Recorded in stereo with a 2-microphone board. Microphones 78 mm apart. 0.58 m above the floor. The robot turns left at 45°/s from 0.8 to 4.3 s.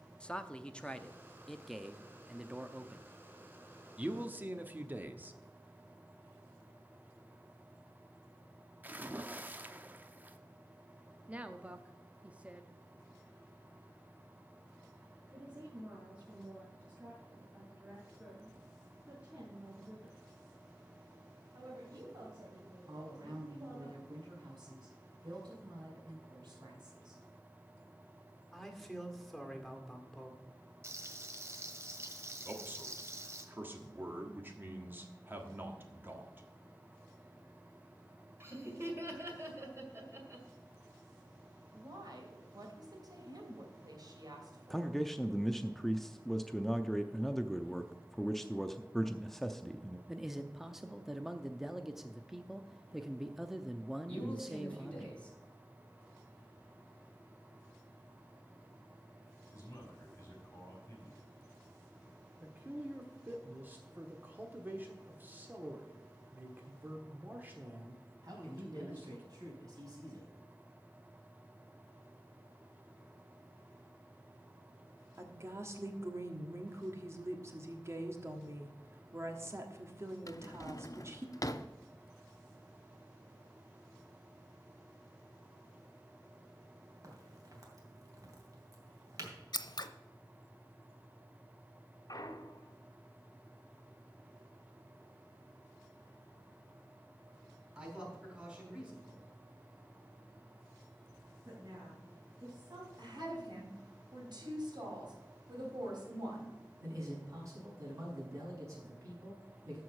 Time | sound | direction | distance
0.2 | a man speaking | 15° left (ahead or behind) | 0.6 m
4.0 | a man speaking | 15° right (ahead or behind) | 0.8 m
8.8 | a splash | 25° right (ahead or behind) | 0.6 m
11.3 | a woman speaking | 20° right (ahead or behind) | 0.6 m
15.3 | a woman speaking | 20° right (ahead or behind) | 5 m
21.5 | a woman speaking | 50° right (ahead or behind) | 2.5 m
22.9 | a woman speaking | 60° right (ahead or behind) | 3.5 m
28.5 | a man speaking | centre (ahead or behind) | 2.0 m
30.8 | frying | 35° right (ahead or behind) | 1.5 m
32.5 | a man speaking | 25° right (ahead or behind) | 1.4 m
38.4 | laughter | 35° right (ahead or behind) | 2 m
41.7 | a woman speaking | 55° right (ahead or behind) | 2.5 m
44.7 | a man speaking | 5° left (ahead or behind) | 0.6 m
50.1 | a man speaking | 5° right (ahead or behind) | 0.6 m
54.1 | a man speaking | 15° left (ahead or behind) | 4 m
59.5 | a man speaking | 35° left (ahead or behind) | 5 m
62.4 | a man speaking | 25° right (ahead or behind) | 1.1 m
68.2 | a man speaking | 55° right (ahead or behind) | 5 m
75.2 | a woman speaking | 35° right (ahead or behind) | 1.3 m
80.3 | a drawer | 45° left (ahead or behind) | 0.5 m
87.0 | a crack | 50° right (ahead or behind) | 2.5 m
89.5 | scissors | 60° left (ahead or behind) | 0.7 m
92.1 | a clunk | 55° left (ahead or behind) | 0.9 m
97.8 | a man speaking | 10° right (ahead or behind) | 4 m
101.5 | a woman speaking | 45° right (ahead or behind) | 4 m
103.0 | a woman speaking | 70° right (ahead or behind) | 4 m
106.8 | a man speaking | 40° right (ahead or behind) | 5 m